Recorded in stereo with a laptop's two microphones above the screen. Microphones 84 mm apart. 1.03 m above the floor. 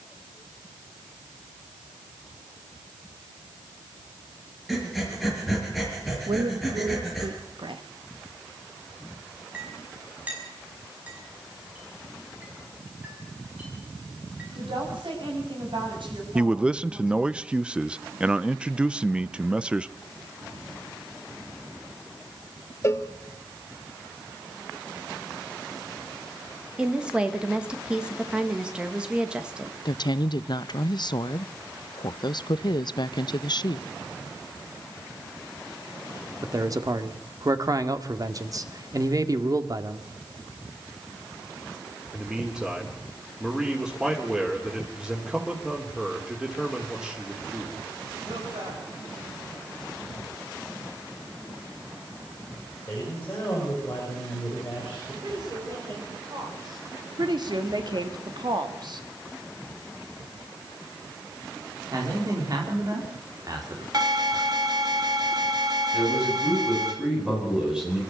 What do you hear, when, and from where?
4.7 s breathing: centre (ahead or behind), 5 m
6.3 s a woman speaking: 75° right (ahead or behind), 1.3 m
9.5 s a clink: 15° right (ahead or behind), 5.5 m
14.6 s a woman speaking: 70° right (ahead or behind), 7.5 m
16.4 s a man speaking: 15° right (ahead or behind), 0.6 m
22.8 s a cowbell: 35° left (ahead or behind), 1.0 m
26.8 s a woman speaking: 10° right (ahead or behind), 1.5 m
29.9 s a woman speaking: 55° left (ahead or behind), 0.6 m
36.4 s a man speaking: 45° right (ahead or behind), 1.9 m
42.1 s a man speaking: 10° right (ahead or behind), 3.5 m
48.2 s a man speaking: 70° right (ahead or behind), 6.5 m
52.8 s a man speaking: 25° left (ahead or behind), 6 m
55.2 s a woman speaking: 55° right (ahead or behind), 5 m
57.2 s a woman speaking: 55° right (ahead or behind), 2.0 m
61.9 s a man speaking: 45° right (ahead or behind), 3.5 m
63.9 s an alarm: 50° right (ahead or behind), 2 m
65.9 s a man speaking: 5° right (ahead or behind), 8.5 m